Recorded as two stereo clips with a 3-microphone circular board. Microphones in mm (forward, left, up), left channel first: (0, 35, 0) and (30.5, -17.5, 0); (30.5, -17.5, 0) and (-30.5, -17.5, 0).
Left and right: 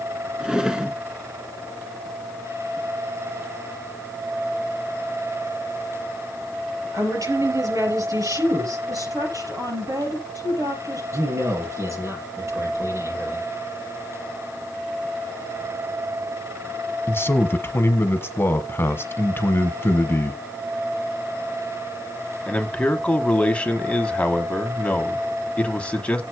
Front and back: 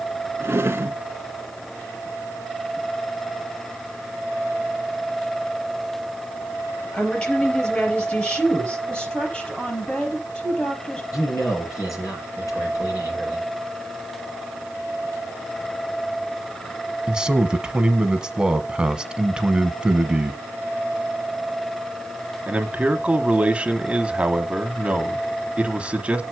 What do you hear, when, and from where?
0.4 s a drawer: 135° right, 0.7 m
6.9 s a woman speaking: 65° right, 4.5 m
8.9 s a woman speaking: 70° right, 4 m
11.1 s a man speaking: 30° right, 6.5 m
17.1 s a man speaking: 115° left, 1.2 m
22.5 s a man speaking: 150° left, 1.1 m